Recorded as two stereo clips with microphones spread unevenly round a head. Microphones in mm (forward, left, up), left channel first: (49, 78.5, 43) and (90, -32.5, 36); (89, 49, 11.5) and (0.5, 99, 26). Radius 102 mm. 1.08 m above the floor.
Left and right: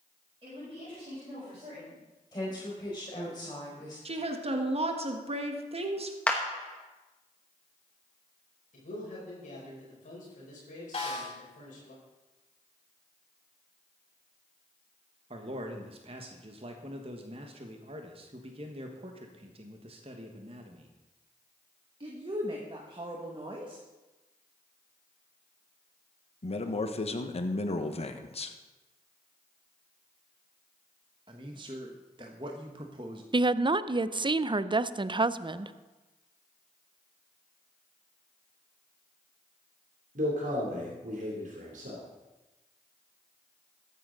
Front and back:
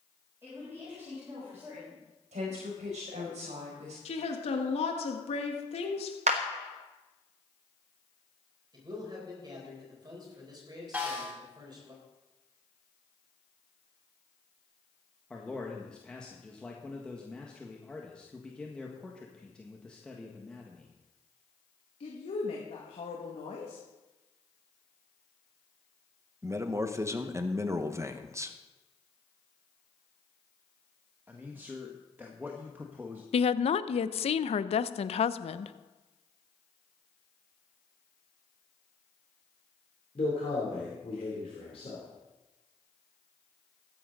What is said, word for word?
She has done lots of brave things. Our Lord in this passage is like one of those masterly artists who begin their portrait painting with the study of anatomy. Did you make that horrible noise? Metamorphism and mineral veins. I mean, sir, that what you propose. She had not yet seen her destined husband. Bill Conway behaved for himself.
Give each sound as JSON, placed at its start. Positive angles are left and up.
{"t": 0.4, "sound": "a woman speaking", "azimuth_deg": -130, "distance_m": 6.5}
{"t": 2.3, "sound": "a woman speaking", "azimuth_deg": 180, "distance_m": 5.0}
{"t": 4.0, "sound": "a woman speaking", "azimuth_deg": -40, "distance_m": 1.6}
{"t": 6.3, "sound": "a clap", "azimuth_deg": -165, "distance_m": 1.0}
{"t": 8.7, "sound": "a man speaking", "azimuth_deg": 105, "distance_m": 4.5}
{"t": 10.9, "sound": "a snare drum", "azimuth_deg": 75, "distance_m": 7.5}
{"t": 15.3, "sound": "a man speaking", "azimuth_deg": -110, "distance_m": 1.4}
{"t": 22.0, "sound": "a woman speaking", "azimuth_deg": -25, "distance_m": 1.9}
{"t": 26.4, "sound": "a man speaking", "azimuth_deg": 85, "distance_m": 1.3}
{"t": 31.3, "sound": "a man speaking", "azimuth_deg": -130, "distance_m": 1.1}
{"t": 33.3, "sound": "a woman speaking", "azimuth_deg": -20, "distance_m": 0.6}
{"t": 40.1, "sound": "a man speaking", "azimuth_deg": -85, "distance_m": 3.0}